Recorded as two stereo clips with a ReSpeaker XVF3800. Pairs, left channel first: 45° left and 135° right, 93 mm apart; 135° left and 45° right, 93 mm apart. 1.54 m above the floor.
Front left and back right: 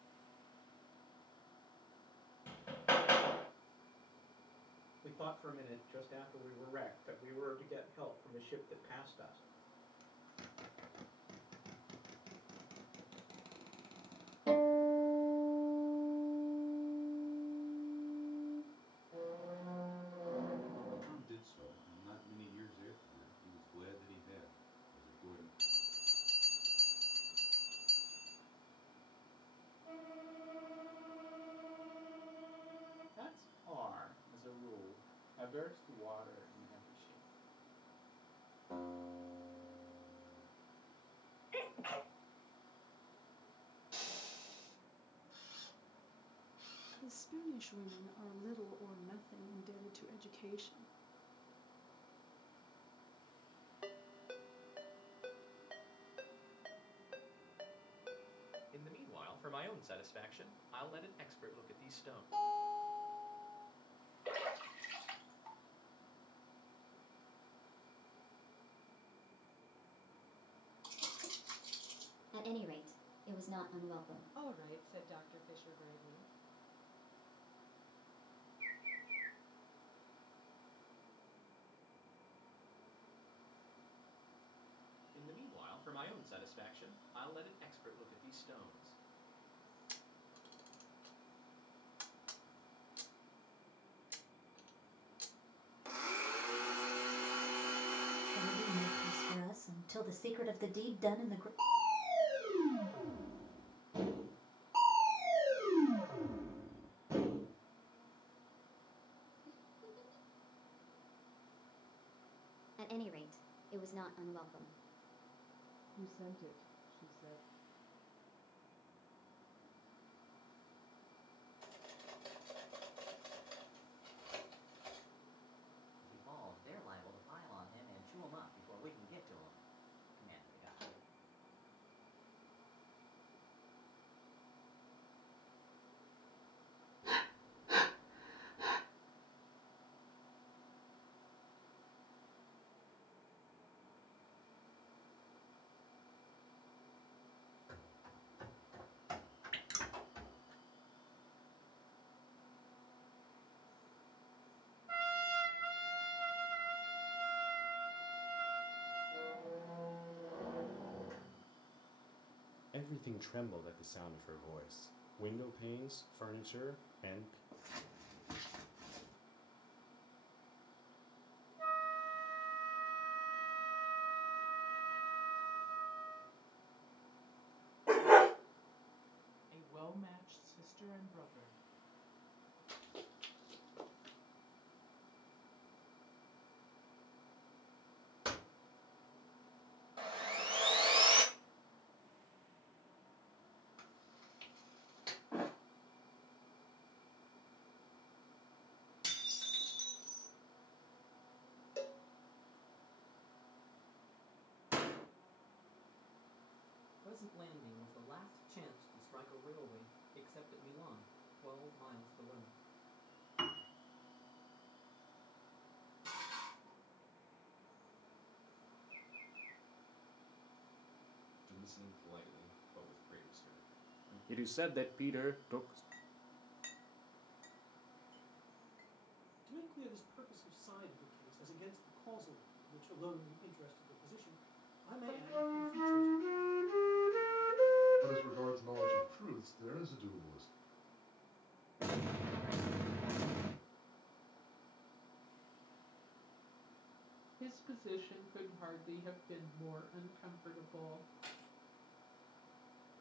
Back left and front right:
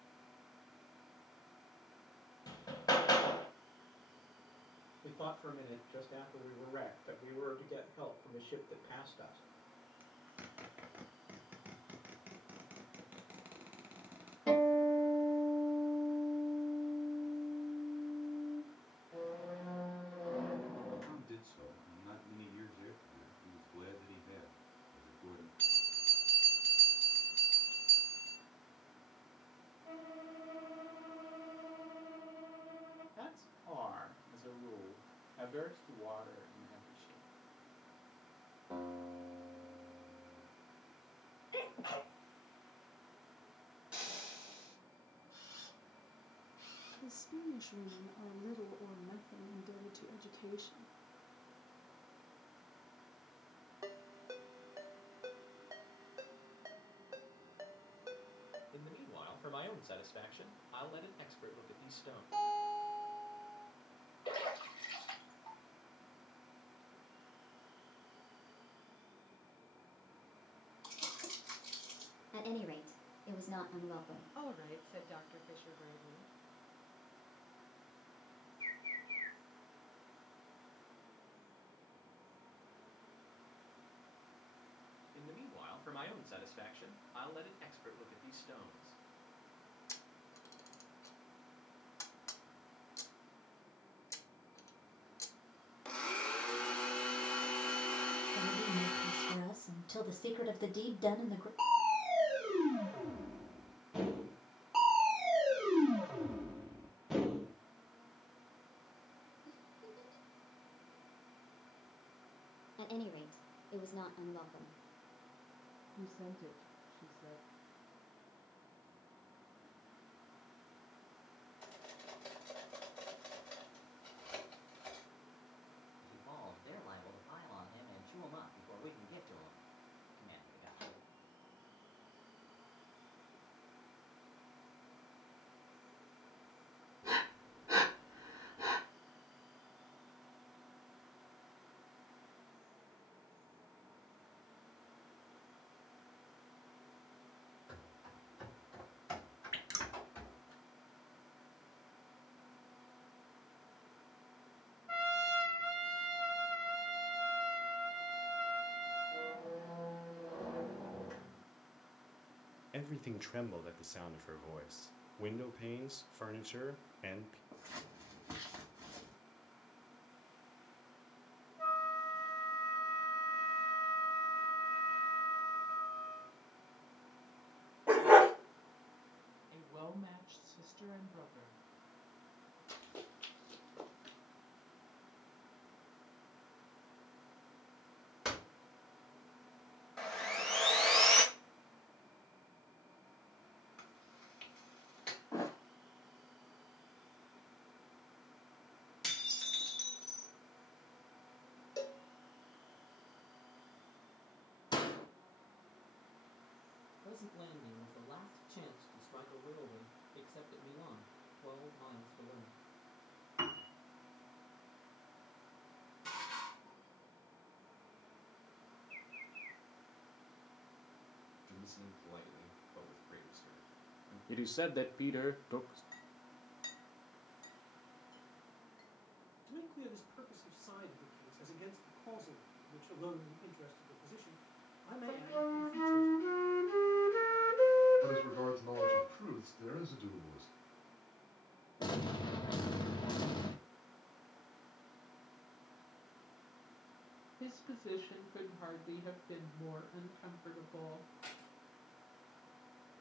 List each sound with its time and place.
2.5 s hammering: 110° left, 0.8 m
5.0 s a man speaking: 175° left, 1.9 m
10.0 s a zipper: 110° right, 0.7 m
14.5 s a guitar: 145° right, 2.5 m
19.1 s a squeak: 135° right, 0.7 m
21.0 s a man speaking: 150° right, 3 m
25.6 s a bell: 155° right, 3 m
29.9 s a violin: 105° right, 1.4 m
33.2 s a man speaking: 135° right, 1.7 m
38.7 s a guitar: 110° right, 1.3 m
41.5 s a sneeze: 115° left, 0.8 m
43.9 s frying: 120° right, 2.5 m
45.3 s a camera shutter: straight behind, 2.0 m
47.0 s a woman speaking: 130° left, 0.6 m
53.8 s a ringtone: 65° right, 0.5 m
58.7 s a man speaking: 140° left, 1.0 m
62.3 s a guitar: 135° right, 2 m
64.2 s a splash: 150° left, 1.6 m
70.8 s crumpling: 140° right, 3 m
72.3 s a woman speaking: 155° right, 1.3 m
74.3 s a woman speaking: 150° right, 0.9 m
78.6 s a bird: 175° left, 0.6 m
85.1 s a man speaking: 150° right, 1.5 m
89.9 s a camera shutter: 165° left, 0.6 m
95.8 s a blender: 160° right, 0.7 m
98.3 s a woman speaking: 160° left, 1.1 m
101.6 s crushing: 125° right, 1.0 m
104.7 s crushing: 125° right, 0.7 m
109.5 s a giggle: 150° left, 1.7 m
112.8 s a woman speaking: 125° left, 0.7 m
116.0 s a woman speaking: 100° right, 1.7 m
121.6 s cutlery clinking: 150° right, 3 m
126.0 s a man speaking: 175° left, 1.2 m
130.7 s a microwave: 115° right, 1.1 m
137.0 s breathing: 95° right, 2.5 m
147.7 s running footsteps: 120° right, 2.0 m; by 150.5 s 160° right, 3 m
149.5 s dripping: 90° right, 0.7 m
154.9 s a trumpet: 130° right, 2.5 m
159.1 s a squeak: 130° right, 1.4 m
162.7 s a man speaking: 40° left, 0.6 m
167.5 s scissors: 95° right, 1.5 m
171.6 s a flute: 135° right, 2 m
177.9 s a dog barking: 90° right, 1.1 m
179.5 s a woman speaking: 85° right, 1.1 m
182.7 s running footsteps: 170° left, 1.8 m; by 184.2 s 25° right, 1.5 m
188.2 s a door slam: 130° right, 2.5 m
190.0 s sawing: 140° right, 0.8 m
193.8 s chewing: 145° right, 3 m
195.3 s a thud: 115° left, 1.1 m
199.0 s dishes clattering: 140° right, 1.3 m
201.8 s a cowbell: 100° left, 0.5 m
204.7 s a door slam: 155° left, 0.8 m
207.0 s a man speaking: 145° left, 1.2 m
213.4 s a piano: 35° right, 1.0 m
216.1 s dishes clattering: 140° right, 1.7 m
218.9 s a bird: 145° right, 0.9 m
221.5 s a man speaking: 165° right, 1.4 m
224.3 s a man speaking: 175° left, 0.6 m
225.9 s a clink: 160° left, 0.7 m
229.5 s a man speaking: 165° right, 2.0 m
235.1 s a flute: 175° right, 0.8 m
238.0 s a man speaking: 150° right, 2.5 m
241.8 s an explosion: 160° left, 0.7 m
247.4 s a woman speaking: straight behind, 1.0 m
251.2 s keys jangling: 150° right, 2.5 m